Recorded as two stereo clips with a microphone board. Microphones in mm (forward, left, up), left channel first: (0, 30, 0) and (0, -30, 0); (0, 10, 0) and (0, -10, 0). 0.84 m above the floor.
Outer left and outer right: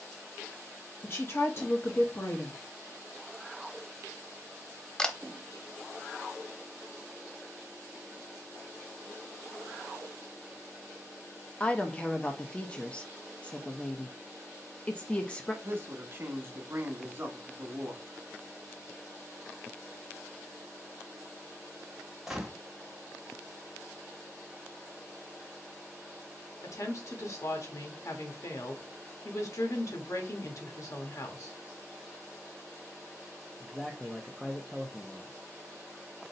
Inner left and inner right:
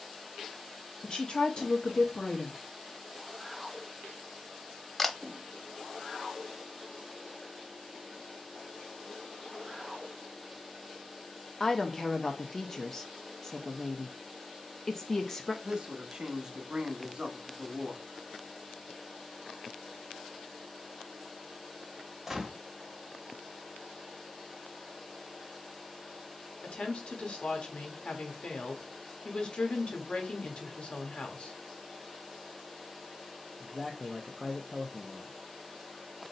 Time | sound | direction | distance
1.0 | a woman speaking | 45° left (ahead or behind) | 0.9 m
5.0 | a camera shutter | 15° left (ahead or behind) | 0.7 m
11.6 | a woman speaking | 20° left (ahead or behind) | 0.7 m
15.6 | a man speaking | 40° right (ahead or behind) | 1.0 m
22.3 | a gunshot | 5° right (ahead or behind) | 1.5 m
26.6 | a woman speaking | 65° left (ahead or behind) | 1.5 m
33.6 | a man speaking | 5° left (ahead or behind) | 0.7 m